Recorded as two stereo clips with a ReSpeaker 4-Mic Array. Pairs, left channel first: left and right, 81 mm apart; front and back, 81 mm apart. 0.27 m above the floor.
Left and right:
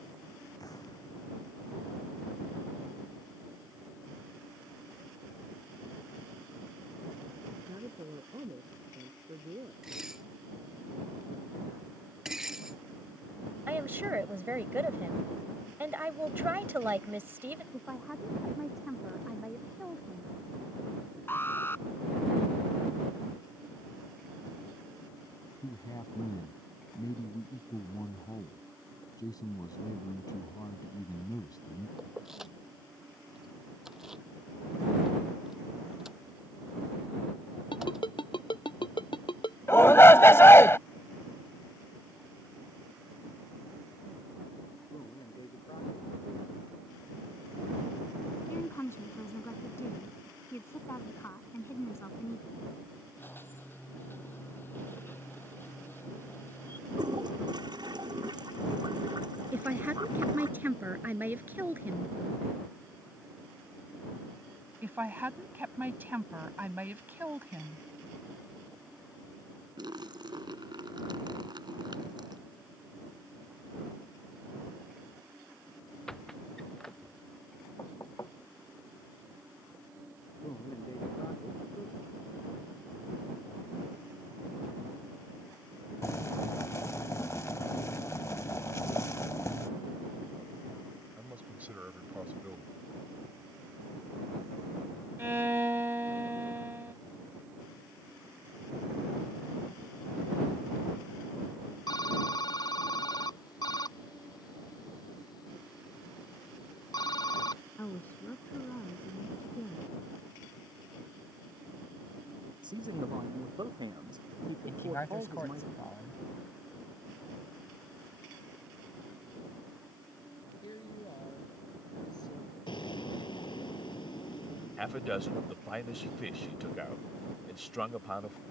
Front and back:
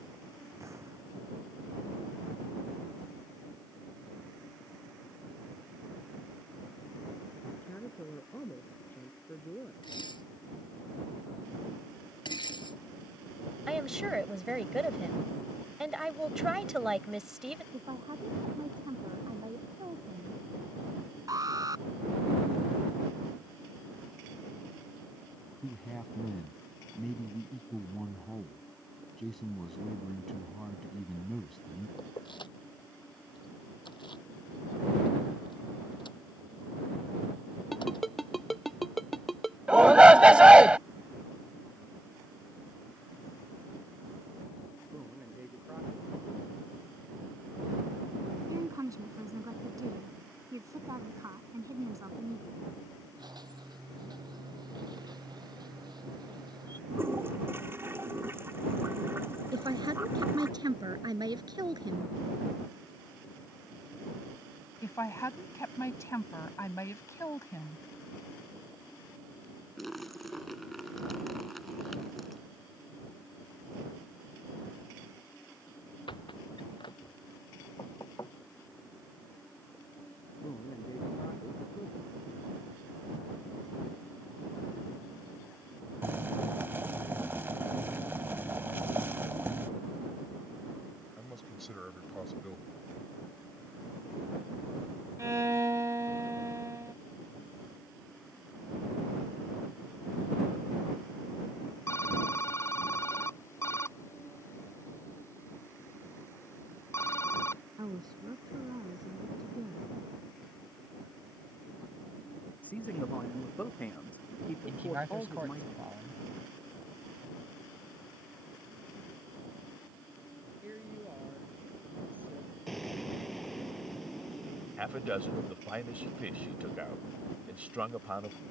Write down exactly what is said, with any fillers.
The caterpillar almost jumped for joy. I am sure it was very good of him, and I will try to like Miss Stevens. If I hadn't kept my temper, I might have killed him. Two half men, maybe we equal one whole. Jason was laboring too hard to even notice them. Here in punishment for his neglected duty, he had slipped out of the cot and hidden himself beneath it. If I hadn't kept my temper, I might have killed him. If I hadn't kept my temper, I might have killed him. Consider every possibility. Alice rubbed her eyes and looked again. Seizing the volume with both hands, he could pour all his might. Half a dozen of the finest fish he took out and strung upon a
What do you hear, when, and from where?
0.6 s an explosion: 130° left
7.5 s a woman speaking: 65° right
9.8 s dishes clattering: 5° right
13.7 s a woman speaking: 105° right
17.7 s a woman speaking: 175° right
21.3 s an alarm: 150° left
25.6 s a man speaking: 85° left
32.0 s keys jangling: 5° right
37.7 s a ringtone: 90° left
39.7 s a shout: 115° left
44.9 s a man speaking: 110° left
48.5 s a woman speaking: 145° left
53.2 s a squeak: 155° left
56.9 s a toilet flushing: 120° right
59.5 s a woman speaking: 155° right
64.8 s a woman speaking: 35° right
69.8 s a splash: 85° right
76.1 s a squeak: 5° left
77.8 s knocking: 40° left
80.4 s a man speaking: 45° left
86.0 s boiling: 125° left
91.2 s a man speaking: 85° right
95.2 s a violin: 145° right
101.9 s typing on a keyboard: 55° left
107.8 s a woman speaking: 155° left
112.6 s a man speaking: 70° right
114.7 s a man speaking: 125° left
120.6 s a woman speaking: 115° left
122.7 s an explosion: 90° left
124.8 s a man speaking: 175° right